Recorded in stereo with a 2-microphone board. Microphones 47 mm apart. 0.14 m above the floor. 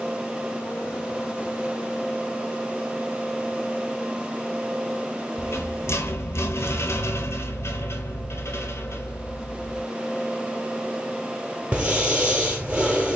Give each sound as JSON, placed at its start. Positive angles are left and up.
{"t": 5.4, "sound": "a rattle", "side_deg": 70, "distance_m": 0.7}
{"t": 11.7, "sound": "breathing", "side_deg": -30, "distance_m": 1.1}